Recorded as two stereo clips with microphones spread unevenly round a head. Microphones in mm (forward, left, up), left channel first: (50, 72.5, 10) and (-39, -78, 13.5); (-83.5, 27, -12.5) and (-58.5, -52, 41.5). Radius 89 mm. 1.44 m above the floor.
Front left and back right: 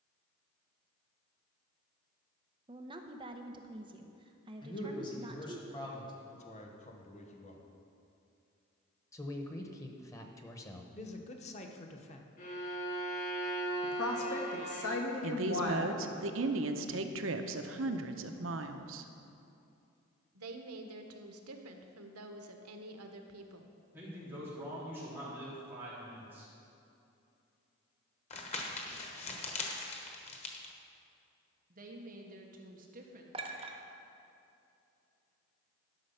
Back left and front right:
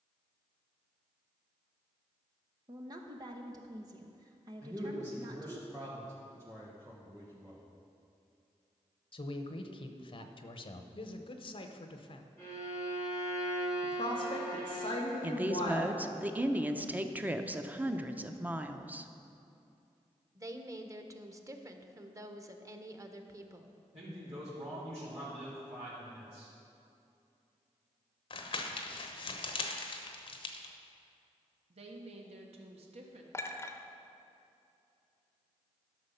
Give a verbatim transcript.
I will not be bad even to please you. I have And who was determined he? not There were to. some problems though. That's why I called to wake you up. So we agree to keep the fact to ourselves. Is a good site for defense. The prospect exciting In and these wild. boats, the Indians take trips of hundreds of miles. They made their tombs different from those of any other people. Anything goes wrong, you shall not live five minutes. They made their tombs different.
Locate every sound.
2.7 s a woman speaking: 60° right, 0.8 m
4.6 s a man speaking: 5° right, 1.7 m
6.3 s a man speaking: 10° left, 1.3 m
9.1 s a man speaking: 135° left, 0.9 m
10.9 s a man speaking: 115° left, 1.0 m
12.4 s a violin: 15° left, 4 m
13.8 s a woman speaking: 65° left, 1.7 m
15.2 s a woman speaking: 125° right, 0.7 m
20.4 s a woman speaking: 120° right, 1.0 m
23.9 s a man speaking: 40° right, 3.5 m
28.3 s crumpling: 115° left, 1.1 m
31.7 s a woman speaking: 75° right, 1.3 m
33.3 s a clink: 165° right, 0.9 m